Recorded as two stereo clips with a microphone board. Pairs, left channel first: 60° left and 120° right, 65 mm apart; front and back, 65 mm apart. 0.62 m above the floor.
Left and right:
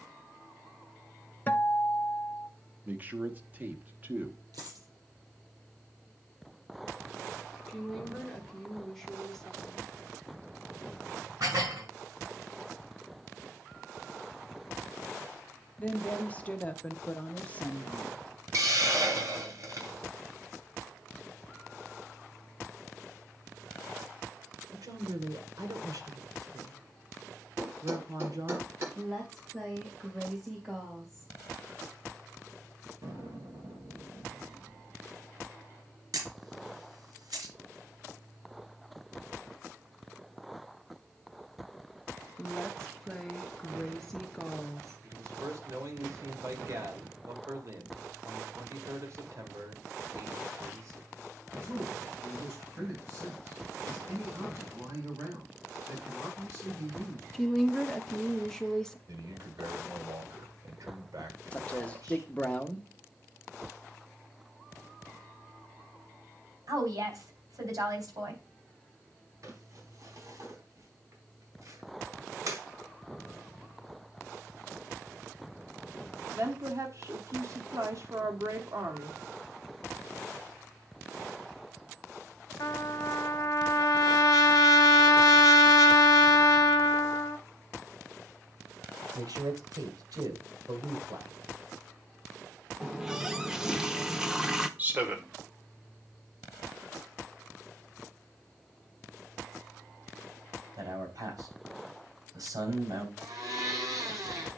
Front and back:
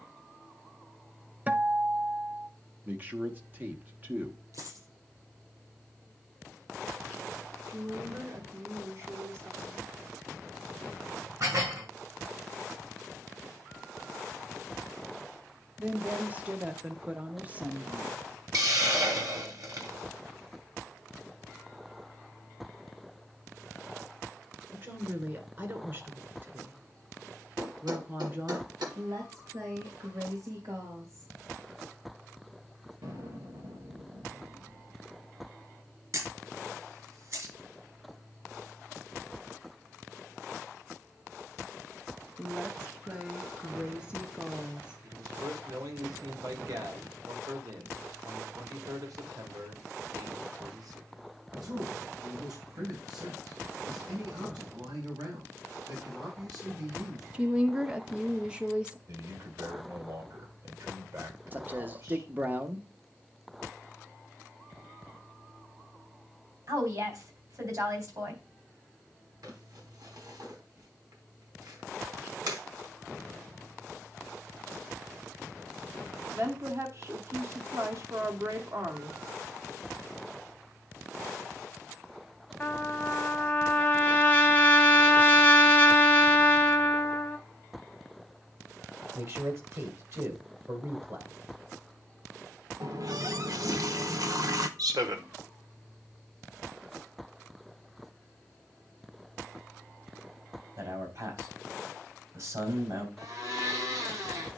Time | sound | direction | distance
1.5 | a guitar | 120° left | 0.6 m
2.9 | a man speaking | 155° right | 1.1 m
4.5 | a dropped coin | 140° right | 5.5 m
7.7 | a woman speaking | 145° left | 1.7 m
11.4 | dishes clattering | 155° right | 5.5 m
15.8 | a woman speaking | 120° left | 0.8 m
18.5 | a hiss | 155° right | 2.5 m
24.7 | a woman speaking | 130° right | 2.5 m
27.6 | a thud | 170° right | 6.5 m
28.9 | a woman speaking | 165° left | 2.5 m
33.0 | an explosion | 160° right | 5.5 m
36.1 | a camera shutter | 145° right | 3.5 m
42.4 | a woman speaking | 130° left | 0.9 m
45.0 | a man speaking | 160° right | 2 m
51.5 | a man speaking | 175° right | 3 m
57.3 | a woman speaking | 130° left | 0.9 m
59.1 | a man speaking | 150° right | 2.5 m
61.5 | a man speaking | 125° left | 1.0 m
66.7 | a woman speaking | 150° right | 4 m
69.4 | crumpling | 160° right | 4 m
76.3 | a woman speaking | 145° right | 1.3 m
82.6 | a trumpet | 65° left | 1.1 m
89.2 | a man speaking | 135° right | 1.8 m
92.8 | a running tap | 160° left | 0.8 m
94.8 | a man speaking | 175° left | 1.7 m
100.8 | a man speaking | 150° right | 4 m
103.2 | a blender | 150° right | 5 m